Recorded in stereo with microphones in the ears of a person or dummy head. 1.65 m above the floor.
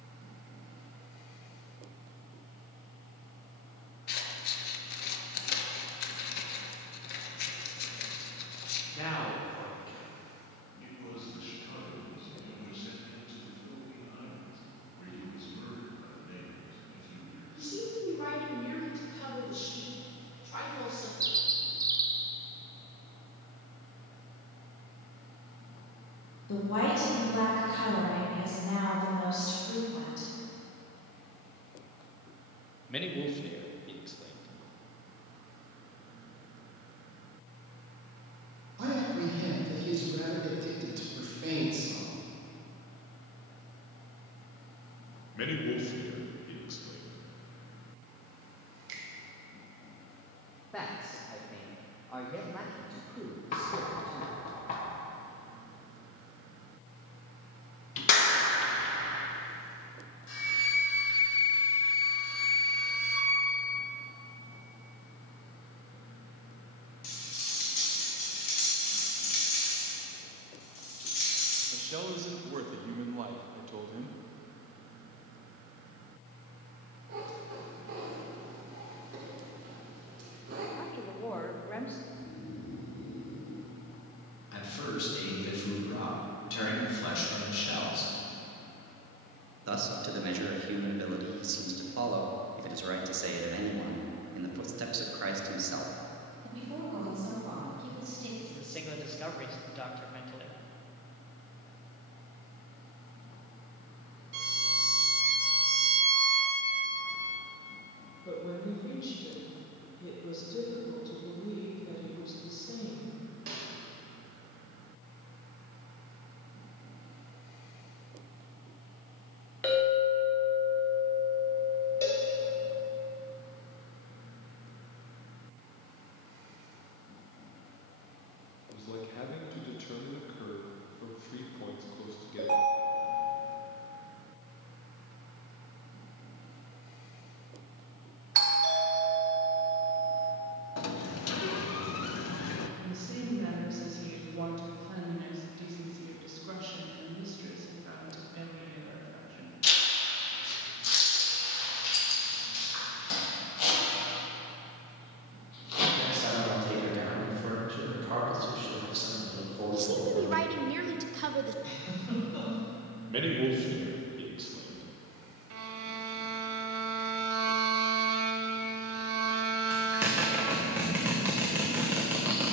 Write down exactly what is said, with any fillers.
Now, Frank. It was the Chicago Museum which sent him to the Philippine Islands, where he was murdered by the natives in a few You years. seem to be writing merely to cover the sheet. Try more simple. The white and black coloring is now the most frequent. Many wolf deer, he explained. I apprehend that he is rather addicted to profane song. Many wolf deer, he explained. Facts, I think, are yet lacking to prove the spirit too. A shell isn't worth a human life, I told him. After the war, Rems... At first, they ate their food raw, tearing the flesh from the shells. Thus, to the measure of human ability, he seems to follow, if it is right to say it of anyone, in the footsteps of Christ himself. But before going so far, he will stick to the singular discovery, said the doctor mentally. But when we reached him, it was difficult to believe that he was the same. It was like having to determine a curve from three points close together. In the same manner associated want of cleanliness, decency of discretion, and mistress he found in every other affection. Next time I'll take her down and furniture the carpet so she'll have something to look forward to. You seem to be writing merely to cover the... Many wolf deer, he explained.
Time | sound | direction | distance
4.1 | scissors | 55° left (ahead or behind) | 0.8 m
8.9 | a man speaking | 20° left (ahead or behind) | 1.5 m
10.8 | a man speaking | 75° left (ahead or behind) | 2.5 m
17.5 | a woman speaking | 40° left (ahead or behind) | 1.9 m
21.2 | a bird | 15° right (ahead or behind) | 0.6 m
26.5 | a woman speaking | 70° left (ahead or behind) | 1.3 m
32.9 | a man speaking | 5° left (ahead or behind) | 0.7 m
38.8 | a man speaking | 65° right (ahead or behind) | 1.8 m
45.3 | a man speaking | 60° left (ahead or behind) | 1.0 m
48.9 | a finger snap | 65° right (ahead or behind) | 1.0 m
50.7 | a man speaking | centre (ahead or behind) | 0.8 m
53.5 | knocking | 40° left (ahead or behind) | 1.2 m
58.1 | a clap | 50° left (ahead or behind) | 1.4 m
60.3 | a flute | 75° left (ahead or behind) | 2.5 m
67.0 | cutlery clinking | 40° left (ahead or behind) | 1.8 m
71.7 | a man speaking | 45° right (ahead or behind) | 0.7 m
77.1 | a cat meowing | 55° right (ahead or behind) | 2 m
80.8 | a woman speaking | 5° left (ahead or behind) | 0.8 m
82.1 | snoring | 40° left (ahead or behind) | 1.0 m
84.5 | a man speaking | 80° left | 2.5 m
89.7 | a man speaking | 70° right (ahead or behind) | 1.1 m
96.4 | a woman speaking | 30° right (ahead or behind) | 3 m
98.4 | a man speaking | 10° left (ahead or behind) | 1.1 m
104.3 | a violin | 65° right (ahead or behind) | 2 m
108.2 | a woman speaking | 25° left (ahead or behind) | 1.8 m
113.5 | a snare drum | 60° right (ahead or behind) | 1.8 m
119.6 | a clink | 5° left (ahead or behind) | 1.1 m
122.0 | a cowbell | 15° left (ahead or behind) | 0.8 m
128.7 | a man speaking | 55° left (ahead or behind) | 0.7 m
132.4 | a ringtone | 45° right (ahead or behind) | 1.8 m
138.3 | a doorbell | 45° right (ahead or behind) | 2 m
140.8 | a sliding door | 75° left (ahead or behind) | 0.5 m
142.8 | a woman speaking | 80° right | 1.3 m
149.6 | a zipper | 75° left (ahead or behind) | 2.5 m
156.0 | a man speaking | 35° right (ahead or behind) | 2.5 m
159.7 | a woman speaking | 65° right (ahead or behind) | 0.5 m
161.6 | a giggle | 15° left (ahead or behind) | 3 m
163.1 | a man speaking | 30° right (ahead or behind) | 1.3 m
165.5 | a violin | 75° right (ahead or behind) | 0.7 m
169.7 | a zipper | 15° right (ahead or behind) | 1.2 m